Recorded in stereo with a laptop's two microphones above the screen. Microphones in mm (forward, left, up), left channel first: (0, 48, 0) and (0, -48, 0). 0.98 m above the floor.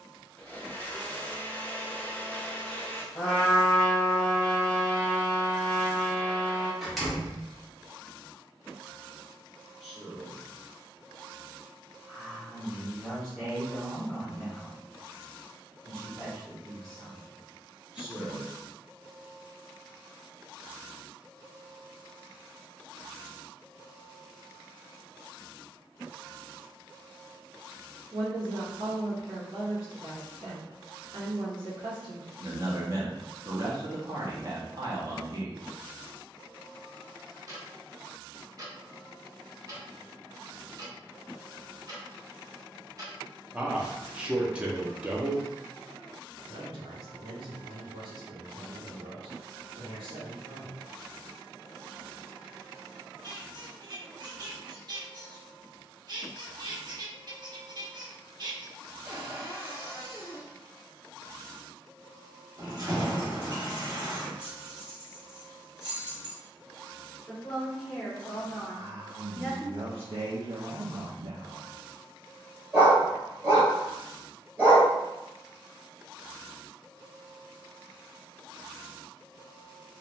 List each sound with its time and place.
0.4 s a blender: 20° left (ahead or behind), 0.5 m
3.1 s a trumpet: 15° left (ahead or behind), 1.5 m
6.8 s a door slam: centre (ahead or behind), 1.0 m
9.8 s a man speaking: centre (ahead or behind), 0.9 m
12.1 s a man speaking: 5° right (ahead or behind), 1.5 m
17.9 s a man speaking: 10° right (ahead or behind), 0.9 m
28.1 s a woman speaking: 60° right (ahead or behind), 1.4 m
32.4 s a man speaking: 40° right (ahead or behind), 1.0 m
37.5 s ticking: 40° right (ahead or behind), 1.0 m
43.5 s a man speaking: 10° right (ahead or behind), 0.6 m
46.5 s a man speaking: 75° right (ahead or behind), 1.7 m
53.2 s a squeak: 50° right (ahead or behind), 0.9 m
59.0 s a cupboard door: 45° right (ahead or behind), 1.7 m
62.6 s keys jangling: 45° right (ahead or behind), 1.7 m
64.4 s keys jangling: 45° right (ahead or behind), 1.5 m
67.3 s a woman speaking: 15° left (ahead or behind), 1.5 m
68.7 s a man speaking: 75° right (ahead or behind), 0.6 m
72.7 s a dog barking: 20° right (ahead or behind), 1.7 m